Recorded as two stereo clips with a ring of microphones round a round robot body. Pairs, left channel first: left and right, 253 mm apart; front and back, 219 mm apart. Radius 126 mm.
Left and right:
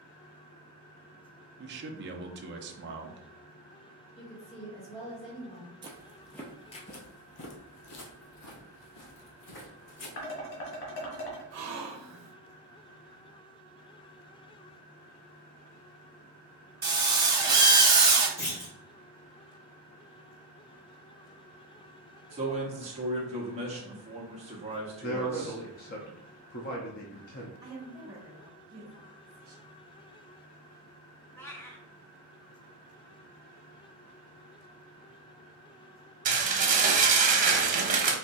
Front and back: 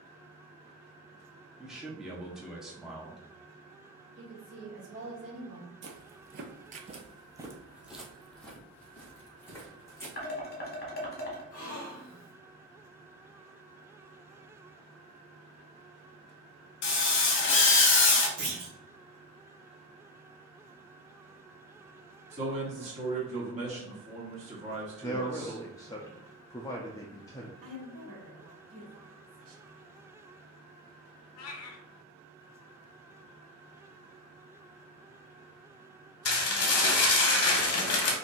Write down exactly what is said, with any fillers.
You should be able to, I smiled. You could see it as well as anyone. So ends the story of Gilgamesh, and the former survives to us. They are readily accepted, provided they be tender. I have never heard of beautiful.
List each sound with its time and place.
1.6 s a man speaking: 95° right, 0.6 m
4.2 s a woman speaking: 150° left, 1.7 m
5.8 s footsteps: 160° right, 0.9 m; by 10.1 s 75° left, 2.5 m
10.2 s dishes clattering: 45° left, 1.3 m
11.5 s a gasp: 60° right, 0.7 m
16.8 s a drill: 15° right, 0.8 m
18.4 s a clunk: 140° left, 1.6 m
22.3 s a man speaking: 140° right, 1.1 m
25.0 s a man speaking: 65° left, 0.6 m
27.6 s a woman speaking: 160° right, 1.6 m
31.4 s a cat meowing: 10° left, 0.5 m
36.2 s dishes clattering: 30° right, 0.7 m